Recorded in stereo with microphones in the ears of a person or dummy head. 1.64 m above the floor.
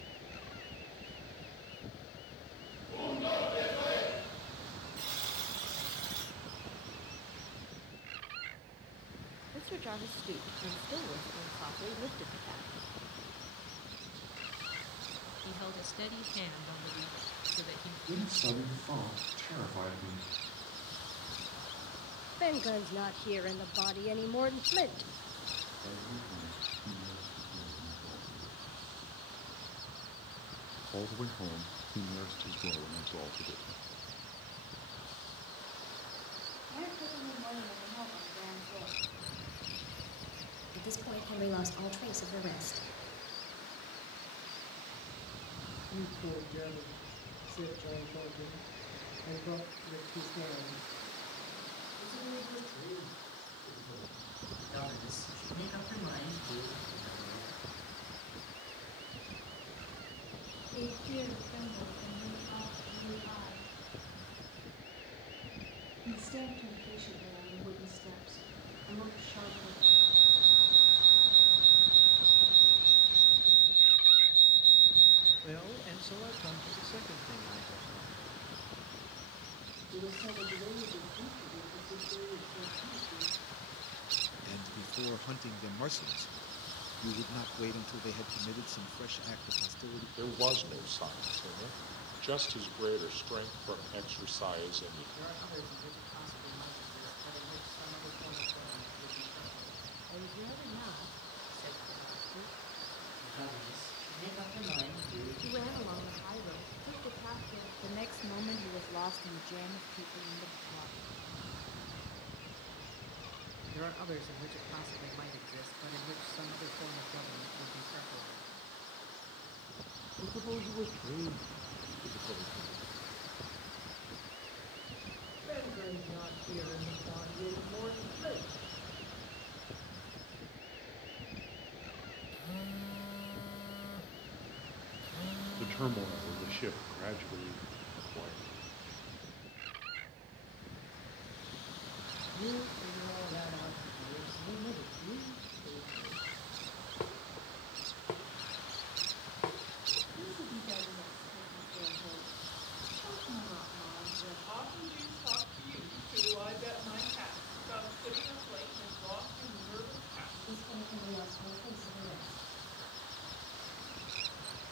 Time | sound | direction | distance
2.9 | a shout | 20° left (ahead or behind) | 2.0 m
5.0 | a buzzer | 55° right (ahead or behind) | 7 m
9.5 | a woman speaking | 10° right (ahead or behind) | 0.7 m
15.4 | a woman speaking | 70° left (ahead or behind) | 0.9 m
18.1 | a man speaking | 40° right (ahead or behind) | 3 m
22.4 | a woman speaking | 55° left (ahead or behind) | 0.6 m
25.8 | a man speaking | 40° right (ahead or behind) | 2.5 m
30.9 | a man speaking | 25° left (ahead or behind) | 0.7 m
36.7 | a woman speaking | 20° right (ahead or behind) | 3.5 m
40.7 | a woman speaking | 75° left (ahead or behind) | 2 m
45.9 | a woman speaking | 45° left (ahead or behind) | 2.5 m
52.0 | a man speaking | 75° left (ahead or behind) | 4 m
54.6 | a man speaking | 70° left (ahead or behind) | 7.5 m
60.8 | a woman speaking | 60° left (ahead or behind) | 2.5 m
66.0 | a woman speaking | 25° right (ahead or behind) | 3 m
69.8 | a fire alarm | 50° right (ahead or behind) | 3 m
75.4 | a man speaking | 5° left (ahead or behind) | 1.1 m
79.9 | a woman speaking | 25° right (ahead or behind) | 3.5 m
84.5 | a man speaking | 70° left (ahead or behind) | 0.5 m
90.2 | a man speaking | 35° right (ahead or behind) | 1.0 m
95.2 | a man speaking | 70° right (ahead or behind) | 1.7 m
100.1 | a woman speaking | 60° right (ahead or behind) | 1.3 m
103.2 | a man speaking | 45° right (ahead or behind) | 4.5 m
105.4 | a woman speaking | 85° left | 1.5 m
107.8 | a woman speaking | 35° left (ahead or behind) | 0.6 m
113.7 | a man speaking | 55° right (ahead or behind) | 0.9 m
120.2 | a man speaking | 10° right (ahead or behind) | 0.8 m
125.5 | a woman speaking | 5° left (ahead or behind) | 5 m
132.3 | a phone buzzing | 25° left (ahead or behind) | 0.6 m
135.6 | a man speaking | 10° right (ahead or behind) | 0.8 m
142.3 | a woman speaking | 60° left (ahead or behind) | 1.9 m
147.0 | dishes clattering | 35° left (ahead or behind) | 0.7 m
150.2 | a woman speaking | 10° right (ahead or behind) | 2.5 m
154.5 | a woman speaking | 10° right (ahead or behind) | 6 m
160.3 | a woman speaking | 35° left (ahead or behind) | 6 m